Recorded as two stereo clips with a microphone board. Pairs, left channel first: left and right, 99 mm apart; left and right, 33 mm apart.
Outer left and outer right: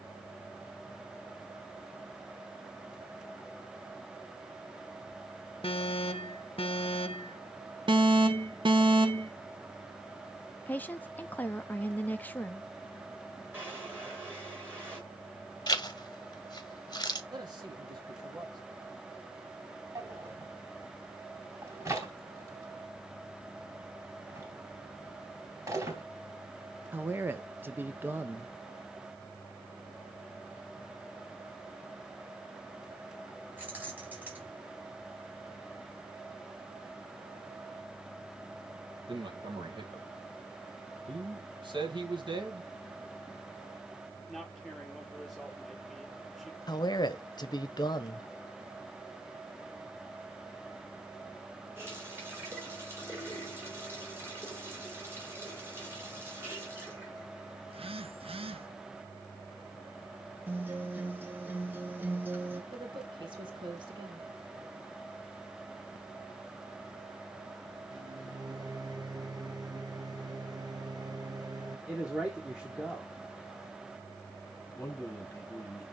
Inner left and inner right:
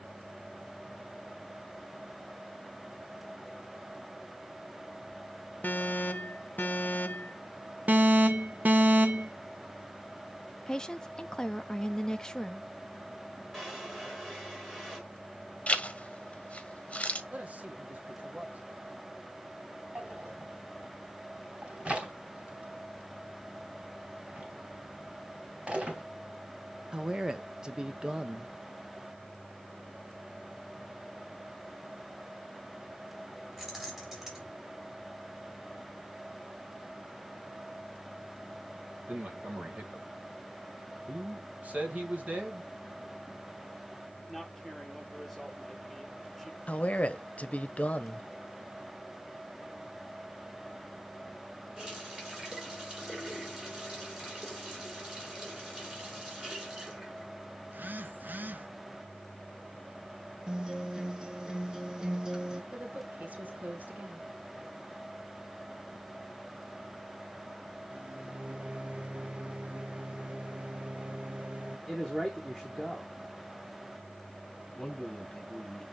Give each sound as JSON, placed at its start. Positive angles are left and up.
{"t": 5.6, "sound": "an alarm", "side_deg": 65, "distance_m": 0.8}
{"t": 7.9, "sound": "an alarm", "side_deg": -55, "distance_m": 1.2}
{"t": 10.7, "sound": "a woman speaking", "side_deg": 20, "distance_m": 0.5}
{"t": 13.5, "sound": "a drawer", "side_deg": -20, "distance_m": 5.0}
{"t": 15.7, "sound": "a zipper", "side_deg": 40, "distance_m": 1.1}
{"t": 17.3, "sound": "a man speaking", "side_deg": -45, "distance_m": 1.3}
{"t": 19.9, "sound": "a drawer", "side_deg": -35, "distance_m": 3.0}
{"t": 26.9, "sound": "a man speaking", "side_deg": -20, "distance_m": 0.6}
{"t": 33.6, "sound": "keys jangling", "side_deg": -15, "distance_m": 4.0}
{"t": 39.1, "sound": "a man speaking", "side_deg": -50, "distance_m": 2.0}
{"t": 44.3, "sound": "a man speaking", "side_deg": 0, "distance_m": 3.5}
{"t": 46.7, "sound": "a man speaking", "side_deg": 45, "distance_m": 0.9}
{"t": 51.8, "sound": "a running tap", "side_deg": -25, "distance_m": 4.0}
{"t": 57.6, "sound": "a phone buzzing", "side_deg": -70, "distance_m": 0.8}
{"t": 60.5, "sound": "a guitar", "side_deg": -20, "distance_m": 1.2}
{"t": 62.7, "sound": "a woman speaking", "side_deg": -50, "distance_m": 2.0}
{"t": 67.9, "sound": "a microwave", "side_deg": -40, "distance_m": 0.7}
{"t": 71.9, "sound": "a man speaking", "side_deg": -10, "distance_m": 1.6}
{"t": 74.8, "sound": "a man speaking", "side_deg": 10, "distance_m": 1.6}